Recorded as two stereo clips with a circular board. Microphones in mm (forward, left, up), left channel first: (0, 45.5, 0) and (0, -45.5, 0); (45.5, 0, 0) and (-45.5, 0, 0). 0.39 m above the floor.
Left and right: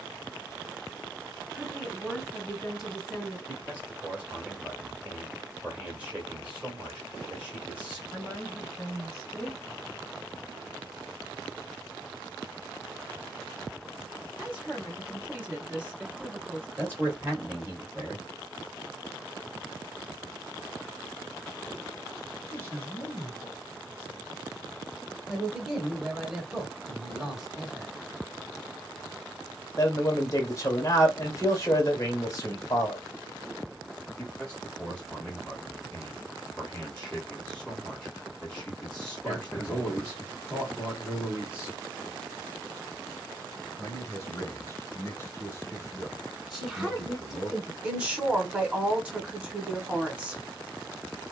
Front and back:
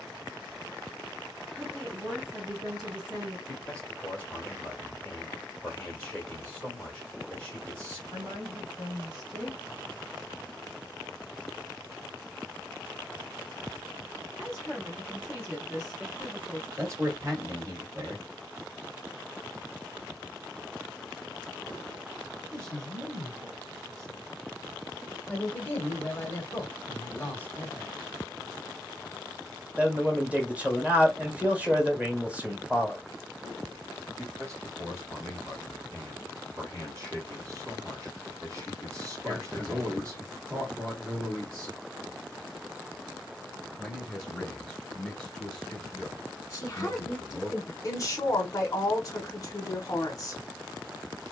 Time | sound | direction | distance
1.5 | a woman speaking | 175° left | 1.9 m
3.5 | a man speaking | 50° right | 1.3 m
8.1 | a woman speaking | 170° left | 1.8 m
14.4 | a woman speaking | 150° right | 1.4 m
16.8 | a man speaking | 145° right | 1.4 m
22.5 | a man speaking | 140° right | 1.7 m
25.3 | a man speaking | 10° right | 1.0 m
29.8 | a man speaking | 115° left | 1.2 m
34.2 | a man speaking | 160° left | 1.8 m
39.2 | a man speaking | 165° right | 1.5 m
43.8 | a man speaking | 80° left | 0.9 m
46.5 | a woman speaking | 20° right | 1.5 m
47.8 | a woman speaking | 20° right | 1.1 m